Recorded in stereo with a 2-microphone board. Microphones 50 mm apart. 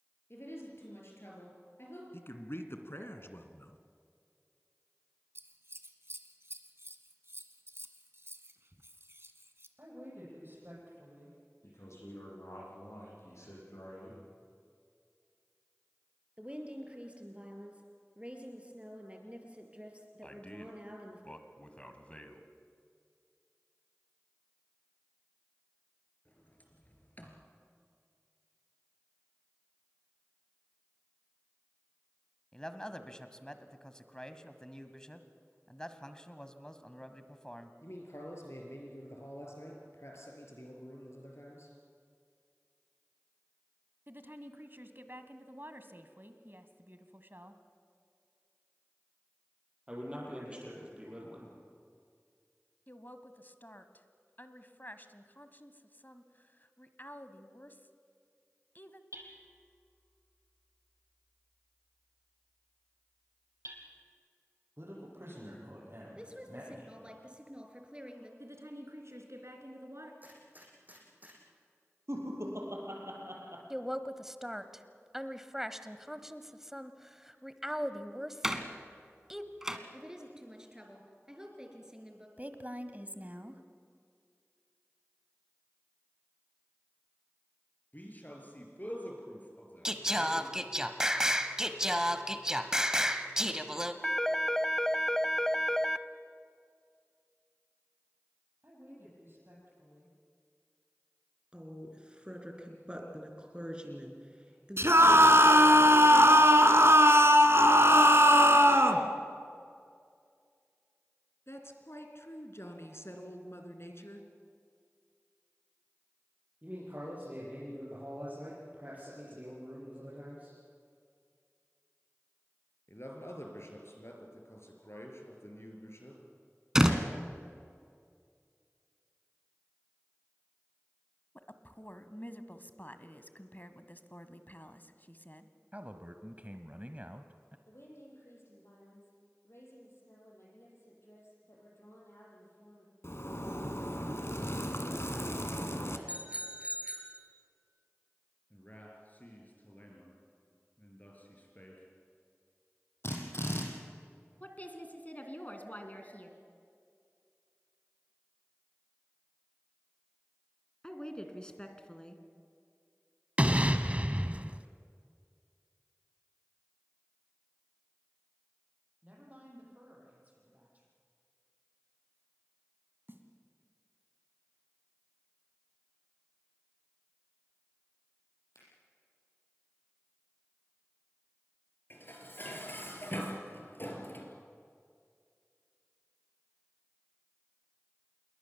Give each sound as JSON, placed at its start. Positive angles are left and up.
{"t": 0.3, "sound": "a woman speaking", "side_deg": 55, "distance_m": 5.5}
{"t": 2.1, "sound": "a man speaking", "side_deg": 55, "distance_m": 2.0}
{"t": 5.3, "sound": "scissors", "side_deg": -60, "distance_m": 1.6}
{"t": 9.8, "sound": "a woman speaking", "side_deg": -50, "distance_m": 8.5}
{"t": 11.6, "sound": "a man speaking", "side_deg": 70, "distance_m": 10.0}
{"t": 16.4, "sound": "a woman speaking", "side_deg": -25, "distance_m": 4.0}
{"t": 20.2, "sound": "a man speaking", "side_deg": 25, "distance_m": 2.0}
{"t": 26.2, "sound": "a sliding door", "side_deg": 35, "distance_m": 3.5}
{"t": 32.5, "sound": "a man speaking", "side_deg": 15, "distance_m": 1.5}
{"t": 37.8, "sound": "a man speaking", "side_deg": 65, "distance_m": 4.0}
{"t": 44.1, "sound": "a woman speaking", "side_deg": -45, "distance_m": 1.6}
{"t": 49.9, "sound": "a man speaking", "side_deg": -25, "distance_m": 7.0}
{"t": 52.9, "sound": "a woman speaking", "side_deg": 40, "distance_m": 1.3}
{"t": 59.1, "sound": "hammering", "side_deg": -85, "distance_m": 4.0}
{"t": 64.8, "sound": "a man speaking", "side_deg": -50, "distance_m": 9.5}
{"t": 66.2, "sound": "a woman speaking", "side_deg": -20, "distance_m": 3.5}
{"t": 68.4, "sound": "a woman speaking", "side_deg": -70, "distance_m": 3.0}
{"t": 70.2, "sound": "a gunshot", "side_deg": -35, "distance_m": 5.0}
{"t": 72.1, "sound": "laughter", "side_deg": -65, "distance_m": 5.5}
{"t": 73.7, "sound": "a woman speaking", "side_deg": -10, "distance_m": 1.1}
{"t": 78.4, "sound": "a door slam", "side_deg": -10, "distance_m": 1.6}
{"t": 79.9, "sound": "a woman speaking", "side_deg": -15, "distance_m": 4.0}
{"t": 82.4, "sound": "a woman speaking", "side_deg": -35, "distance_m": 1.5}
{"t": 87.9, "sound": "a man speaking", "side_deg": 35, "distance_m": 5.0}
{"t": 89.8, "sound": "singing", "side_deg": -10, "distance_m": 1.1}
{"t": 94.0, "sound": "a phone ringing", "side_deg": 10, "distance_m": 0.6}
{"t": 98.6, "sound": "a woman speaking", "side_deg": -50, "distance_m": 9.0}
{"t": 101.5, "sound": "a woman speaking", "side_deg": -20, "distance_m": 4.0}
{"t": 104.8, "sound": "a scream", "side_deg": -60, "distance_m": 2.5}
{"t": 111.5, "sound": "a woman speaking", "side_deg": 60, "distance_m": 2.5}
{"t": 116.6, "sound": "a man speaking", "side_deg": -30, "distance_m": 6.5}
{"t": 122.9, "sound": "a man speaking", "side_deg": 60, "distance_m": 5.0}
{"t": 126.8, "sound": "a door slam", "side_deg": -10, "distance_m": 1.6}
{"t": 131.3, "sound": "a woman speaking", "side_deg": 35, "distance_m": 1.3}
{"t": 135.7, "sound": "a man speaking", "side_deg": -35, "distance_m": 1.1}
{"t": 137.7, "sound": "a woman speaking", "side_deg": 60, "distance_m": 8.5}
{"t": 143.0, "sound": "a zipper", "side_deg": 60, "distance_m": 1.9}
{"t": 146.1, "sound": "a bicycle bell", "side_deg": -30, "distance_m": 3.0}
{"t": 148.5, "sound": "a man speaking", "side_deg": 35, "distance_m": 5.0}
{"t": 153.0, "sound": "a drill", "side_deg": 55, "distance_m": 3.5}
{"t": 154.4, "sound": "a woman speaking", "side_deg": 30, "distance_m": 2.5}
{"t": 160.8, "sound": "a woman speaking", "side_deg": 20, "distance_m": 2.5}
{"t": 163.4, "sound": "an explosion", "side_deg": -30, "distance_m": 0.9}
{"t": 169.0, "sound": "a woman speaking", "side_deg": -30, "distance_m": 8.0}
{"t": 173.1, "sound": "a snare drum", "side_deg": -45, "distance_m": 2.5}
{"t": 178.6, "sound": "a finger snap", "side_deg": 75, "distance_m": 8.5}
{"t": 181.9, "sound": "dishes clattering", "side_deg": 45, "distance_m": 3.5}